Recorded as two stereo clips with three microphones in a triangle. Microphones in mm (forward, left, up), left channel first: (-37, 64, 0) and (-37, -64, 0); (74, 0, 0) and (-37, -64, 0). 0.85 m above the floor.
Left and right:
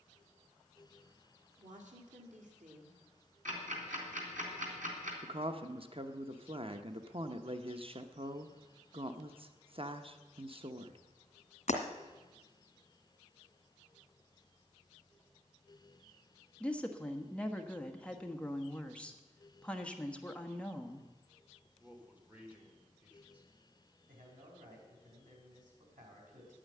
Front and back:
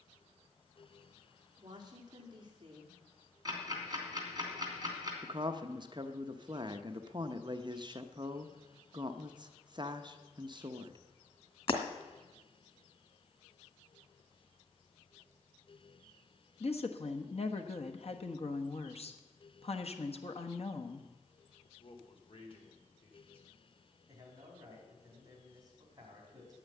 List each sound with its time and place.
1.6 s a woman speaking: 95° right, 2.5 m
3.5 s ticking: 90° right, 3 m
5.2 s a woman speaking: 110° right, 0.9 m
11.7 s breaking glass: 75° left, 1.8 m
16.6 s a woman speaking: 10° left, 1.3 m
21.8 s a man speaking: 10° right, 3.5 m
24.1 s a man speaking: 90° right, 5 m